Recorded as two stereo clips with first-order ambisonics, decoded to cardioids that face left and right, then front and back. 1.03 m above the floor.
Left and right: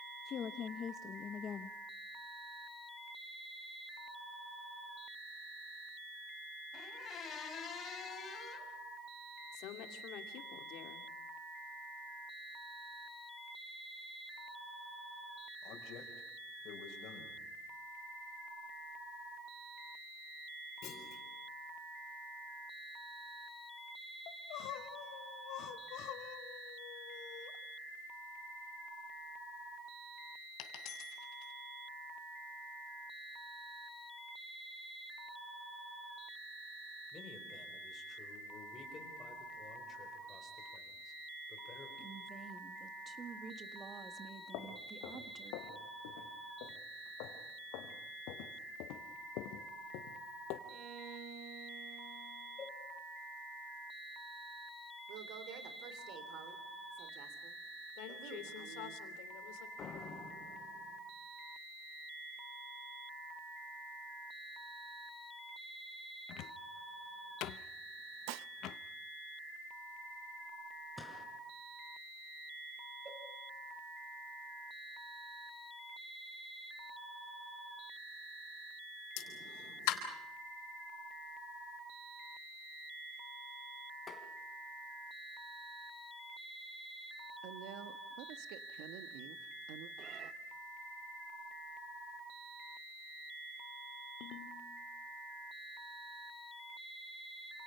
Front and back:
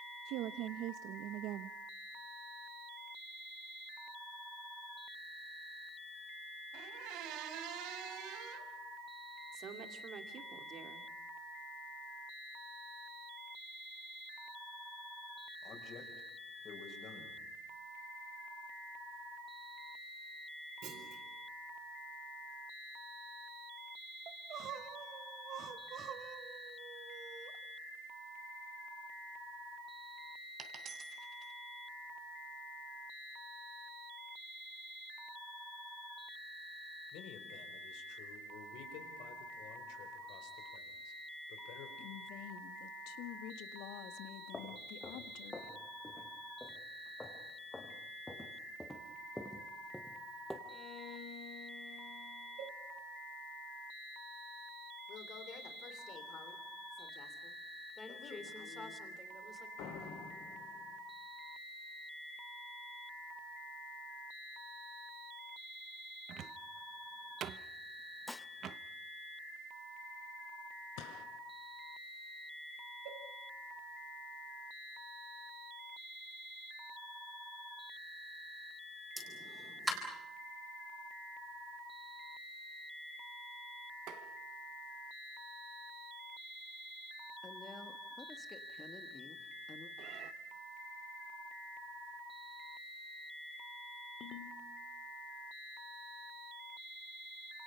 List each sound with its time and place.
0.2 s a woman speaking: 145° left, 0.8 m
6.7 s a squeak: 150° left, 3 m
9.5 s a woman speaking: 125° left, 2.5 m
15.6 s a man speaking: 60° left, 6 m
20.8 s a clunk: 135° left, 4.5 m
24.3 s crying: 125° left, 1.5 m
30.6 s a dropped coin: 120° left, 2.5 m
37.1 s a man speaking: 25° left, 4.5 m
42.0 s a woman speaking: 20° right, 1.8 m
44.5 s footsteps: 75° left, 5 m; by 50.6 s 95° left, 2.0 m
50.7 s a violin: 70° right, 5 m
52.6 s a cowbell: 155° left, 4 m
55.1 s a woman speaking: 55° right, 3.5 m
58.0 s a woman speaking: 80° left, 3 m
59.8 s a door slam: 30° left, 3 m
66.3 s a cupboard door: 125° left, 0.7 m
68.3 s dishes clattering: 85° right, 0.6 m
71.0 s a gunshot: 10° left, 2 m
73.0 s a cowbell: 165° right, 2.5 m
79.2 s a pop: 90° left, 4.5 m
84.1 s tapping: 155° left, 2 m
87.4 s a woman speaking: 75° right, 1.6 m
90.0 s a cat meowing: 140° right, 1.1 m
94.2 s a ringtone: 55° left, 1.5 m